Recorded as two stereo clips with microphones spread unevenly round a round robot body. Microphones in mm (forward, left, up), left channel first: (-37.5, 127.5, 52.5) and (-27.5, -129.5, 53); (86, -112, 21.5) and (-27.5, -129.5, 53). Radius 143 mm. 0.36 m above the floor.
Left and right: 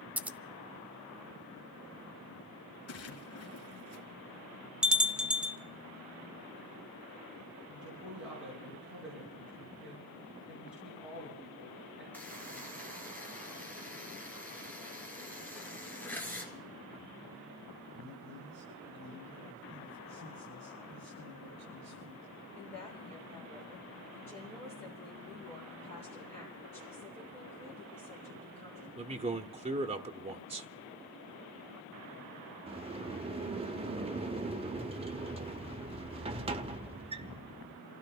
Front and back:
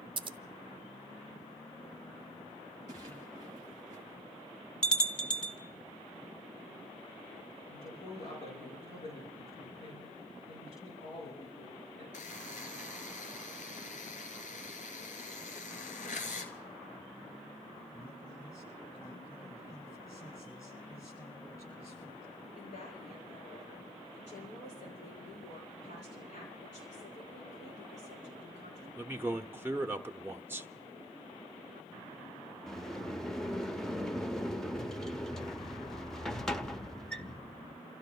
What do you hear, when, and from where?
0.2 s scissors: 165° right, 0.7 m
2.9 s a splash: 120° left, 3 m
4.8 s a bell: 5° right, 0.9 m
7.7 s a woman speaking: straight ahead, 6.5 m
12.1 s a buzzer: 10° left, 1.8 m
17.9 s a man speaking: 55° right, 9.5 m
22.6 s a woman speaking: 10° left, 8 m
29.0 s a man speaking: 85° right, 0.8 m
32.7 s a sliding door: 45° right, 0.8 m